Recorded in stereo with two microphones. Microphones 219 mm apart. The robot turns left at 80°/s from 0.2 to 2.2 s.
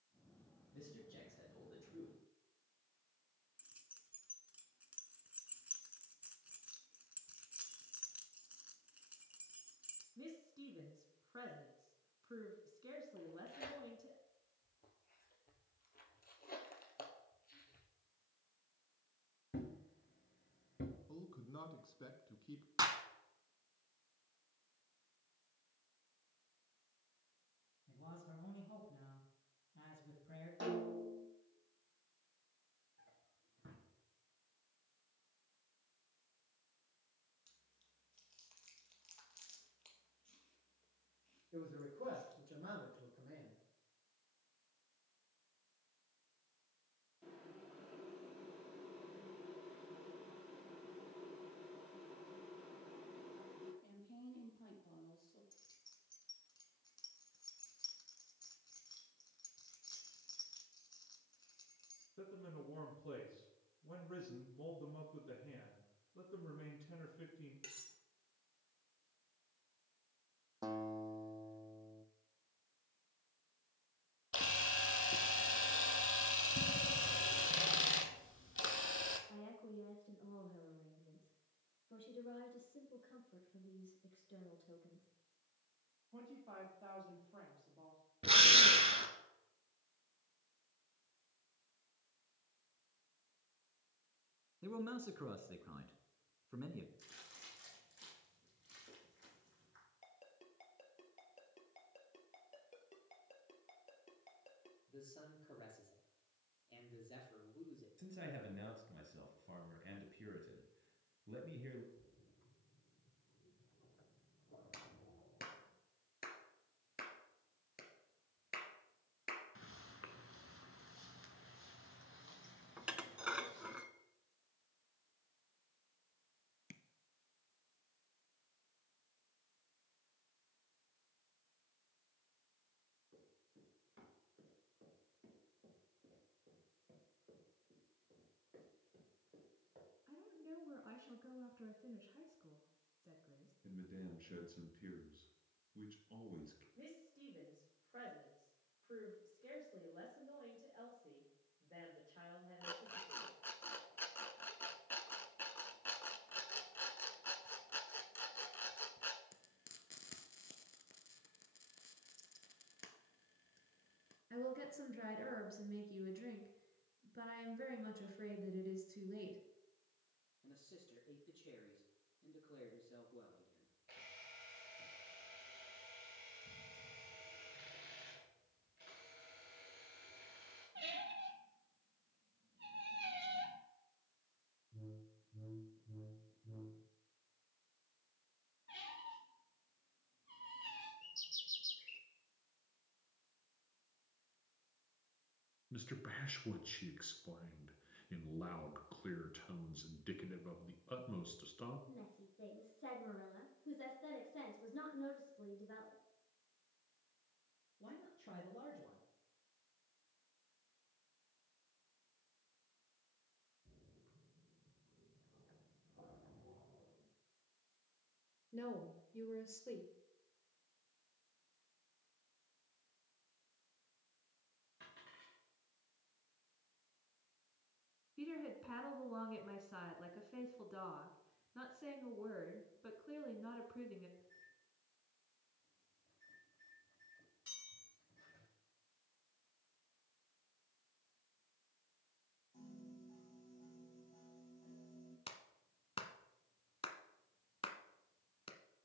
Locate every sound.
0.7 s a man speaking: 75° left, 7 m; by 2.2 s 40° right, 7 m
3.6 s keys jangling: 5° right (ahead or behind), 0.8 m
10.2 s a woman speaking: 20° right (ahead or behind), 1.6 m
13.2 s tearing paper: 45° left (ahead or behind), 1.7 m
19.5 s a thud: 55° left (ahead or behind), 1.8 m
21.1 s a man speaking: 20° left (ahead or behind), 1.1 m
22.8 s a clap: 20° right (ahead or behind), 1.0 m
27.9 s a man speaking: 60° left (ahead or behind), 4 m
30.6 s a snare drum: 60° right (ahead or behind), 5 m
33.0 s a drawer: 65° right (ahead or behind), 2 m
37.5 s chewing: 5° left (ahead or behind), 3 m
41.5 s a man speaking: 45° right (ahead or behind), 5.5 m
47.2 s boiling: 5° right (ahead or behind), 3.5 m
53.8 s a woman speaking: 45° left (ahead or behind), 5 m
55.5 s keys jangling: 20° left (ahead or behind), 1.2 m
62.2 s a man speaking: 70° left (ahead or behind), 5 m
67.6 s cutlery clinking: 25° right (ahead or behind), 1.5 m
70.6 s a guitar: 15° right (ahead or behind), 1.0 m
74.3 s a camera shutter: 80° left, 1.2 m
79.3 s a woman speaking: 60° left (ahead or behind), 4 m
86.1 s a woman speaking: 25° right (ahead or behind), 4.5 m
88.2 s a drill: 25° right (ahead or behind), 1.3 m
94.6 s a man speaking: 10° right (ahead or behind), 1.1 m
97.0 s a crack: 55° right (ahead or behind), 6 m
100.0 s a ringtone: 35° left (ahead or behind), 1.6 m
104.9 s a man speaking: 25° left (ahead or behind), 3 m
108.0 s a man speaking: 60° right (ahead or behind), 2.5 m
111.9 s a splash: 75° left (ahead or behind), 4.5 m
114.7 s a clap: 45° left (ahead or behind), 2.5 m
119.5 s footsteps: 70° left (ahead or behind), 1.3 m; by 123.8 s 60° left (ahead or behind), 3.5 m
122.8 s dishes clattering: 5° right (ahead or behind), 0.8 m
126.7 s tapping: 45° left (ahead or behind), 0.5 m
133.1 s running footsteps: 70° right (ahead or behind), 7 m; by 139.9 s 35° right (ahead or behind), 8 m
140.1 s a woman speaking: 15° right (ahead or behind), 1.8 m
143.6 s a man speaking: 40° right (ahead or behind), 2 m
146.8 s a woman speaking: 35° right (ahead or behind), 7 m
152.6 s an alarm clock: 10° left (ahead or behind), 0.8 m
159.3 s frying: 70° left (ahead or behind), 0.9 m
164.3 s a woman speaking: 45° right (ahead or behind), 1.8 m
170.4 s a man speaking: 60° left (ahead or behind), 5.5 m
173.9 s a camera shutter: 50° right (ahead or behind), 6 m
180.8 s a squeak: 60° right (ahead or behind), 1.0 m
184.7 s a whoosh: 10° right (ahead or behind), 0.6 m
188.7 s a squeak: 60° left (ahead or behind), 2 m
191.0 s a bird: 35° left (ahead or behind), 0.9 m
195.7 s a man speaking: 5° left (ahead or behind), 1.5 m
201.9 s a woman speaking: 60° left (ahead or behind), 4 m
207.8 s a man speaking: 55° left (ahead or behind), 4 m
213.7 s a splash: 70° right (ahead or behind), 6 m
218.5 s a woman speaking: 10° left (ahead or behind), 2.5 m
224.8 s a dropped coin: 50° right (ahead or behind), 6 m
228.2 s a woman speaking: 5° right (ahead or behind), 1.8 m
234.2 s a microwave: 45° left (ahead or behind), 6 m
237.5 s a chime: 60° left (ahead or behind), 5.5 m
242.5 s a piano: 35° left (ahead or behind), 4.5 m
245.3 s a clap: 25° left (ahead or behind), 1.1 m